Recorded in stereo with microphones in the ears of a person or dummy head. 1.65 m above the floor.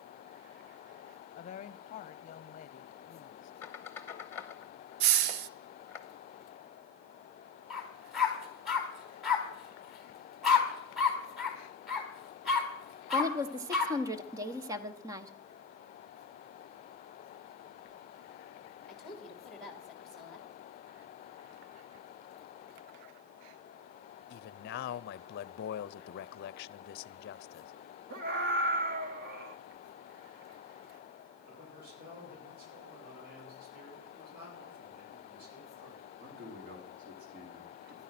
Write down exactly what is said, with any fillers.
A very hard young lady oozed. When it was the six hundred eighty-seventh night. I told you to put it up, said Priscilla. Even now, my blood boils at the recollection of this injustice. Where do we go? Said Stephen.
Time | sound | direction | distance
1.4 | a woman speaking | 40° left (ahead or behind) | 0.6 m
3.6 | a squeak | 10° left (ahead or behind) | 0.9 m
5.0 | a hiss | 50° right (ahead or behind) | 0.6 m
7.7 | a dog barking | centre (ahead or behind) | 4 m
13.1 | a woman speaking | 15° right (ahead or behind) | 1.2 m
18.9 | a woman speaking | 5° left (ahead or behind) | 3 m
24.3 | a man speaking | 65° left (ahead or behind) | 0.6 m
28.1 | a scream | 55° right (ahead or behind) | 2 m
31.5 | a man speaking | 55° right (ahead or behind) | 7 m
36.2 | a man speaking | 70° right (ahead or behind) | 4.5 m